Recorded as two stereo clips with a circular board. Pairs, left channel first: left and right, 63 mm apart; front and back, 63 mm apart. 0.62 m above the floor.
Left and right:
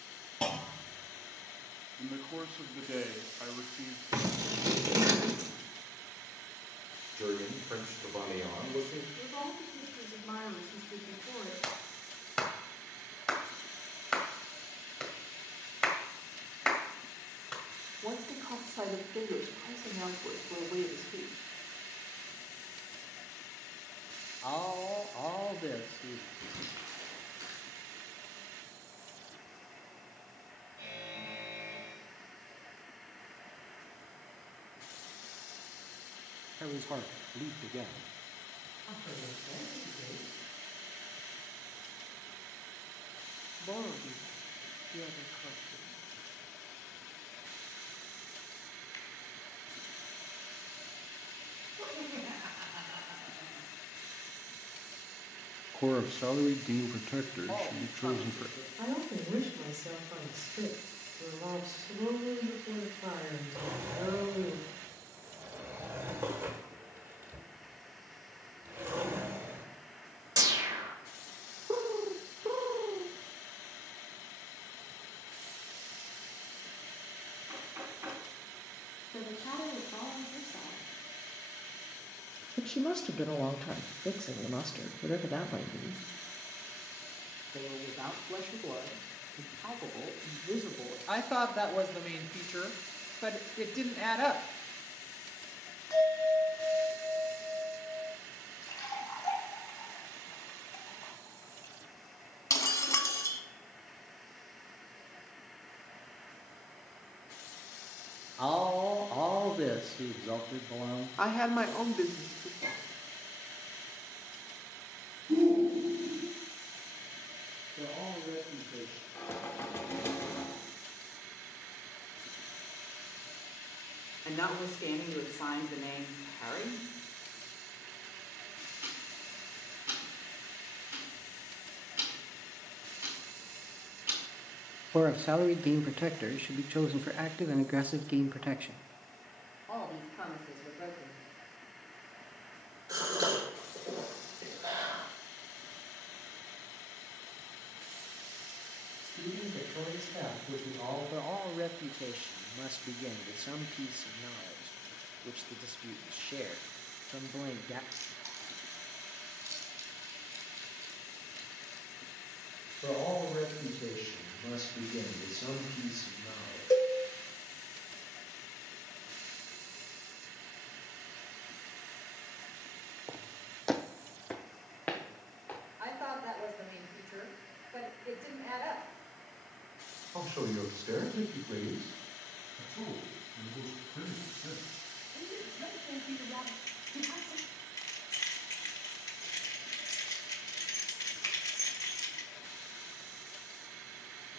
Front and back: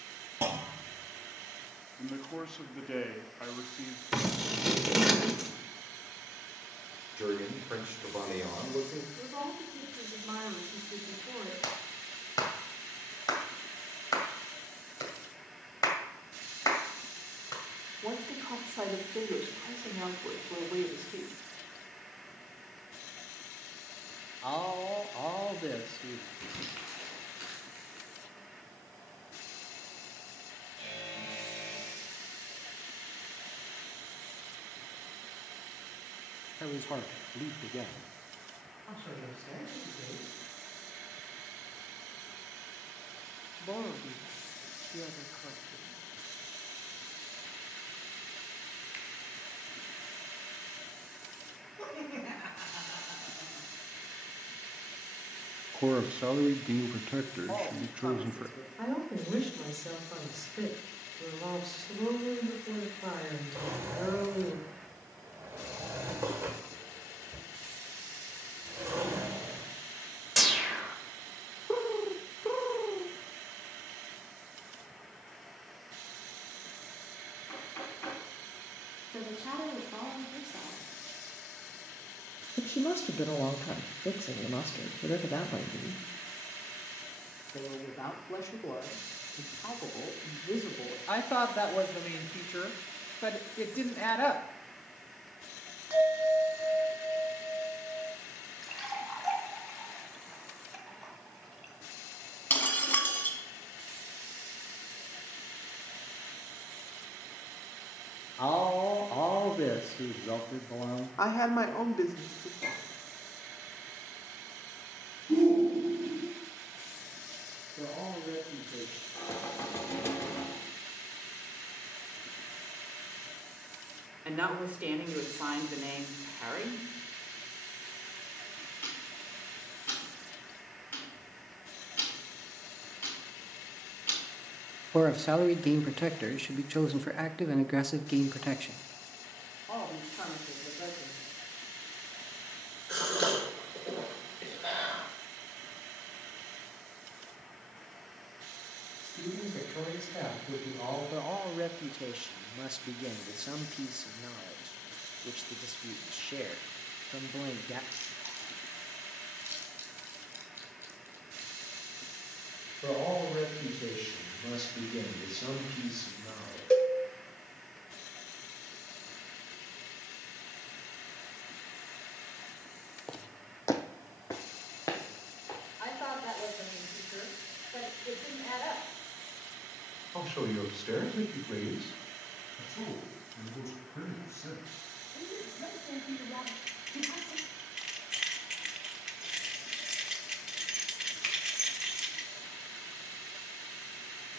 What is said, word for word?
In the course of the day, I received... Jurgen, Prince Trevannion, looking... With all the pictures of Myris who stood before it... Once they caught sight of figures pressing outward for a way of escape. All, all this, we... Harry's heart leaped again. I'm sorry, what's that, Mister Grace? Borrowed the other cartridge. Corps of salaried Dean Protectors should be chosen for... I often wish myself on a spit to revolve slowly before the fire until thoroughly... So the chatter would fall on her side. But she must have been a long time fixing the mustard, whatever that might mean. They were without flesh or blood, impalpable, invisible. I thought that was the main feature, but it didn't add up. All, all this, he exulted below. I had my own business to follow. For all reputation. And notwithstanding you had signed the name Harry? Corps of salaried Dean Protectors should be chosen for active and aggressive Dean protection. All these premises were bedrooms. Stephen's victorious path would be all... For all reputation must begin with some piece of knowledge which the disputants share. From blank gap... For all reputation must begin with some piece of knowledge. I thought that was the main feature, but it didn't add up. I'll show you upstairs if you please. A tool in the most primitive sense. Isn't it dreadful, Peter Rabbit? You have to...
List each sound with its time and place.
0.4 s a clunk: 160° left, 0.7 m
2.0 s a man speaking: 70° right, 0.9 m
4.1 s scissors: 95° right, 1.3 m
7.2 s a man speaking: 115° right, 2 m
9.2 s a woman speaking: 130° left, 2.0 m
11.6 s a clap: 10° left, 2.0 m
18.0 s a woman speaking: 115° right, 1.5 m
24.4 s a man speaking: 70° left, 0.8 m
26.4 s crumpling: 95° right, 4.5 m
30.8 s a buzzer: 90° right, 6.5 m
36.6 s a man speaking: 45° right, 0.7 m
38.9 s a man speaking: 70° left, 4 m
43.6 s a woman speaking: 50° left, 0.8 m
48.9 s a finger snap: 115° left, 2.5 m
51.8 s laughter: 75° right, 3 m
55.7 s a man speaking: 170° right, 0.5 m
57.5 s a woman speaking: 20° left, 1.3 m
58.8 s a woman speaking: 90° right, 2 m
63.5 s a drawer: 130° right, 1.4 m
70.4 s a whoosh: 90° right, 1.3 m
71.7 s a bird: 70° right, 0.6 m
77.5 s knocking: 55° right, 3.5 m
79.1 s a woman speaking: 105° left, 1.7 m
82.6 s a woman speaking: 15° left, 0.7 m
87.5 s a man speaking: 25° right, 1.2 m
91.1 s a woman speaking: 10° left, 1.0 m
95.9 s a bell: 120° left, 1.7 m
98.6 s a splash: 90° left, 2 m
102.5 s breaking glass: 60° left, 1.1 m
108.4 s a man speaking: 5° right, 0.7 m
111.2 s a woman speaking: 15° left, 1.0 m
112.6 s a clink: 75° right, 6.5 m
115.3 s a shout: 75° right, 4.5 m
117.8 s a man speaking: 80° right, 5.5 m
119.2 s knocking: 45° left, 0.8 m
124.2 s a woman speaking: 115° left, 1.6 m
128.8 s ticking: 50° right, 2.5 m
134.9 s a man speaking: 100° right, 0.5 m
139.7 s a woman speaking: 40° left, 1.5 m
142.9 s a gasp: 85° right, 6.5 m
149.0 s a man speaking: 75° right, 3.5 m
151.1 s a man speaking: 125° right, 0.6 m
157.9 s chewing: 125° right, 2 m
162.8 s a man speaking: 80° left, 2.5 m
166.7 s a cowbell: 75° left, 1.7 m
173.1 s footsteps: 80° right, 0.7 m; by 175.6 s 30° left, 3.5 m
175.8 s a woman speaking: 45° right, 2.5 m
180.1 s a man speaking: 90° right, 2 m
182.6 s a man speaking: 45° left, 4 m
185.1 s a man speaking: 15° right, 2.5 m
186.5 s keys jangling: 100° left, 1.1 m
191.2 s a finger snap: 75° left, 3 m